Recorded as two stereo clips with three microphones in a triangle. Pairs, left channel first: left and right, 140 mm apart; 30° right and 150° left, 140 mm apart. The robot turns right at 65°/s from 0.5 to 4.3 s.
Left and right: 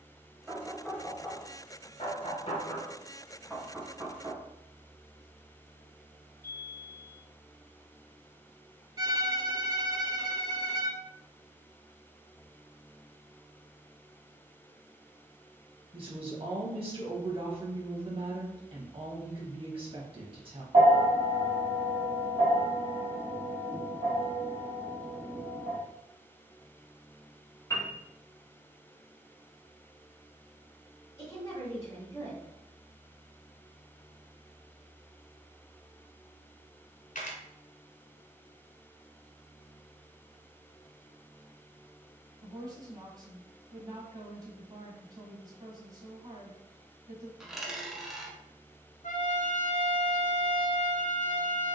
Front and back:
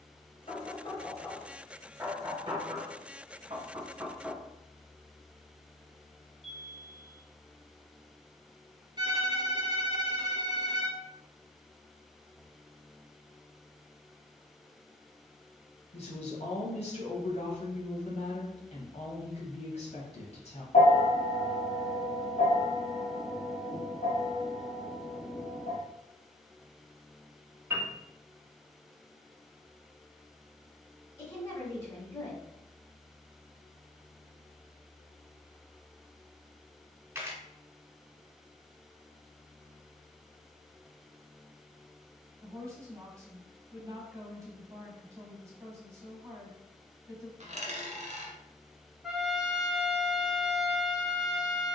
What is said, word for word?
This was all Mister Oberdoffer knew of the matter, and all he could be expected to tell. It can never lead to any good. The horses and oxen would not go into the barn until he was frozen so hard that the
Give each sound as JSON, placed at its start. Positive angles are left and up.
{"t": 0.5, "sound": "knocking", "azimuth_deg": -15, "distance_m": 1.1}
{"t": 6.4, "sound": "a chime", "azimuth_deg": 60, "distance_m": 1.4}
{"t": 9.0, "sound": "a violin", "azimuth_deg": -150, "distance_m": 0.8}
{"t": 15.9, "sound": "a woman speaking", "azimuth_deg": -50, "distance_m": 1.7}
{"t": 20.7, "sound": "a bell", "azimuth_deg": -45, "distance_m": 1.8}
{"t": 27.7, "sound": "a piano", "azimuth_deg": 110, "distance_m": 1.4}
{"t": 31.2, "sound": "a woman speaking", "azimuth_deg": 35, "distance_m": 1.8}
{"t": 37.1, "sound": "a camera shutter", "azimuth_deg": 80, "distance_m": 1.3}
{"t": 42.4, "sound": "a woman speaking", "azimuth_deg": -145, "distance_m": 1.9}
{"t": 47.4, "sound": "a dropped coin", "azimuth_deg": -175, "distance_m": 1.1}
{"t": 49.0, "sound": "a trumpet", "azimuth_deg": 60, "distance_m": 0.9}